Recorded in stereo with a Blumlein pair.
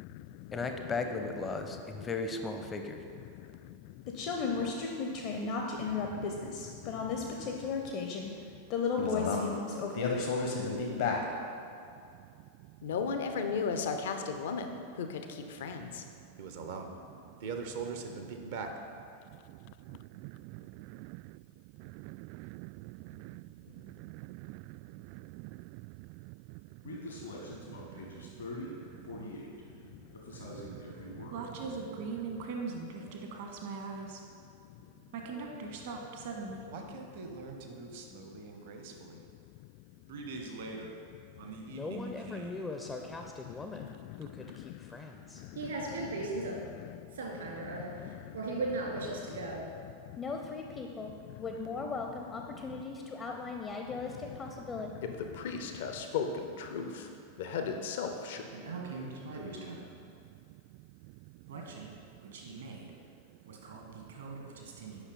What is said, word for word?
enact bag limit laws in very small figures. The children were strictly trained not to interrupt business, but on this particular occasion, the little boy's feelings over. The other soldiers had a big bag. No one ever knew a sarcastic woman who could keep friends. He was alone. The other soldiers had a big bag. Read the selections on pages thirty and forty-eight, emphasizing every word. Blotches of green and crimson drifted across my eyes. My conductor stopped suddenly. Why can't they learn to move slowly and gracefully? Three days later, on the evening... No one ever knew a sarcastic woman who could keep friends. He has good reasons of some kind or other, or he would not wish us to go. No three people would more welcome opportunities to outline the idealistic possibility. If the priest has spoken truth, the head itself should be. Now came to Tyler's turn. The collection which he made was called the Code of Justinian.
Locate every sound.
0.5 s a man speaking: 20° left, 0.6 m
4.1 s a woman speaking: 40° left, 0.6 m
9.0 s a man speaking: 60° left, 0.8 m
12.8 s a woman speaking: 60° left, 0.6 m
16.4 s a man speaking: 55° right, 0.6 m
26.8 s a man speaking: 70° left, 1.2 m
31.3 s a woman speaking: 50° right, 1.0 m
36.7 s a man speaking: 50° right, 0.9 m
40.1 s a man speaking: 60° right, 1.3 m
41.7 s a woman speaking: 15° left, 0.5 m
45.5 s a woman speaking: 65° right, 1.8 m
50.2 s a woman speaking: 20° left, 0.6 m
55.0 s a man speaking: 55° left, 0.6 m
58.5 s a man speaking: 70° right, 1.5 m
61.5 s a man speaking: 65° right, 1.3 m